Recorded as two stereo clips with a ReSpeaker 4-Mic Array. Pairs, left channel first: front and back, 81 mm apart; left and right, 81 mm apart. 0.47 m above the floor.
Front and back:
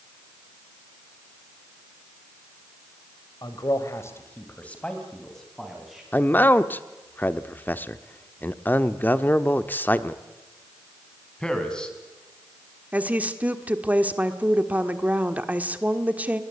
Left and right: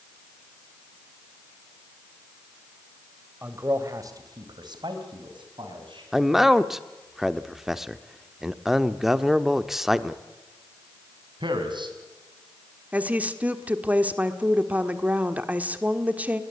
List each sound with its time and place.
3.4 s a man speaking: 25° right, 2 m; by 6.0 s 90° right, 4 m
6.1 s a man speaking: 10° right, 0.8 m
11.4 s a man speaking: 80° right, 3.5 m
12.9 s a woman speaking: 130° right, 1.3 m